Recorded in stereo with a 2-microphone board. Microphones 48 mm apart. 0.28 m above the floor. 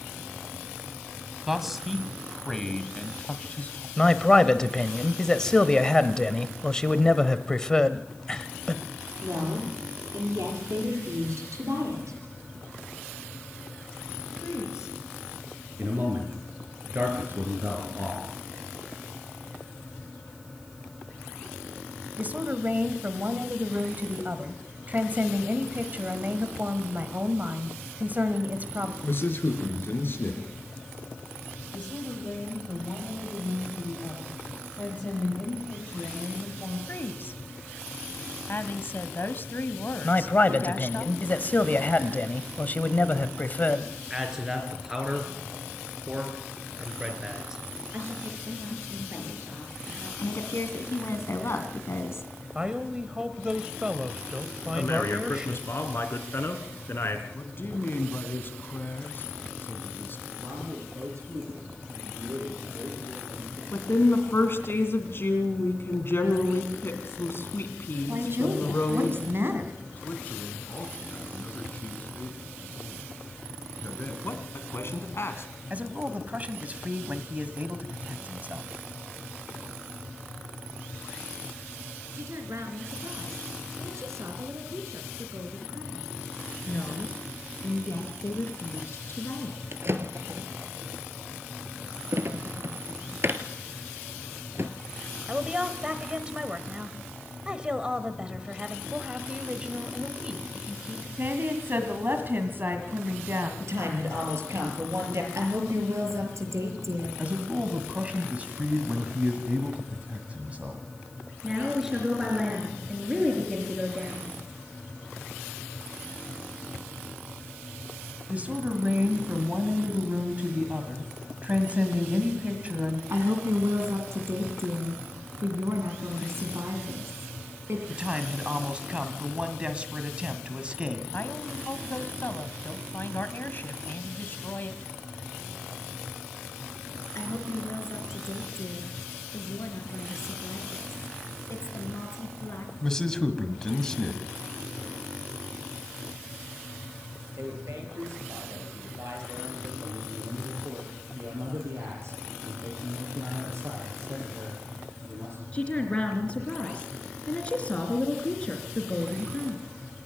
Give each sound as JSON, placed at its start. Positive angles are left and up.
{"t": 1.5, "sound": "a man speaking", "side_deg": -5, "distance_m": 1.8}
{"t": 4.0, "sound": "a man speaking", "side_deg": 15, "distance_m": 0.9}
{"t": 9.2, "sound": "a woman speaking", "side_deg": -80, "distance_m": 8.0}
{"t": 14.4, "sound": "a woman speaking", "side_deg": 65, "distance_m": 6.5}
{"t": 15.8, "sound": "a man speaking", "side_deg": -45, "distance_m": 5.0}
{"t": 22.2, "sound": "a woman speaking", "side_deg": -35, "distance_m": 1.6}
{"t": 29.0, "sound": "a man speaking", "side_deg": 45, "distance_m": 5.0}
{"t": 31.7, "sound": "a woman speaking", "side_deg": 30, "distance_m": 9.5}
{"t": 36.9, "sound": "a woman speaking", "side_deg": 50, "distance_m": 1.3}
{"t": 40.0, "sound": "a man speaking", "side_deg": 35, "distance_m": 1.2}
{"t": 44.1, "sound": "a man speaking", "side_deg": -10, "distance_m": 4.0}
{"t": 47.9, "sound": "a woman speaking", "side_deg": -45, "distance_m": 6.5}
{"t": 50.2, "sound": "a woman speaking", "side_deg": 65, "distance_m": 2.5}
{"t": 52.5, "sound": "a man speaking", "side_deg": -20, "distance_m": 1.0}
{"t": 54.8, "sound": "a man speaking", "side_deg": 55, "distance_m": 2.5}
{"t": 57.3, "sound": "a man speaking", "side_deg": 45, "distance_m": 2.5}
{"t": 60.3, "sound": "a man speaking", "side_deg": -80, "distance_m": 7.5}
{"t": 63.7, "sound": "a woman speaking", "side_deg": 55, "distance_m": 2.5}
{"t": 68.1, "sound": "a woman speaking", "side_deg": -50, "distance_m": 2.5}
{"t": 70.0, "sound": "a man speaking", "side_deg": 35, "distance_m": 3.5}
{"t": 74.2, "sound": "a man speaking", "side_deg": 60, "distance_m": 2.5}
{"t": 75.7, "sound": "a man speaking", "side_deg": -30, "distance_m": 1.4}
{"t": 82.1, "sound": "a woman speaking", "side_deg": -70, "distance_m": 3.5}
{"t": 86.7, "sound": "a woman speaking", "side_deg": 60, "distance_m": 3.0}
{"t": 89.7, "sound": "a drawer", "side_deg": -55, "distance_m": 1.5}
{"t": 95.3, "sound": "a woman speaking", "side_deg": -20, "distance_m": 1.4}
{"t": 98.9, "sound": "a woman speaking", "side_deg": -20, "distance_m": 1.6}
{"t": 101.2, "sound": "a woman speaking", "side_deg": -45, "distance_m": 1.8}
{"t": 103.6, "sound": "a man speaking", "side_deg": -65, "distance_m": 6.5}
{"t": 105.3, "sound": "a woman speaking", "side_deg": -70, "distance_m": 5.5}
{"t": 107.2, "sound": "a man speaking", "side_deg": -30, "distance_m": 1.8}
{"t": 111.4, "sound": "a woman speaking", "side_deg": -10, "distance_m": 4.5}
{"t": 118.3, "sound": "a woman speaking", "side_deg": -30, "distance_m": 2.0}
{"t": 123.1, "sound": "a woman speaking", "side_deg": -65, "distance_m": 2.5}
{"t": 127.9, "sound": "a man speaking", "side_deg": -25, "distance_m": 1.8}
{"t": 131.1, "sound": "a man speaking", "side_deg": 45, "distance_m": 1.8}
{"t": 137.2, "sound": "a woman speaking", "side_deg": 70, "distance_m": 4.5}
{"t": 142.8, "sound": "a man speaking", "side_deg": 15, "distance_m": 1.7}
{"t": 147.4, "sound": "a man speaking", "side_deg": -70, "distance_m": 6.5}
{"t": 149.8, "sound": "a man speaking", "side_deg": -65, "distance_m": 5.5}
{"t": 155.5, "sound": "a woman speaking", "side_deg": 25, "distance_m": 3.0}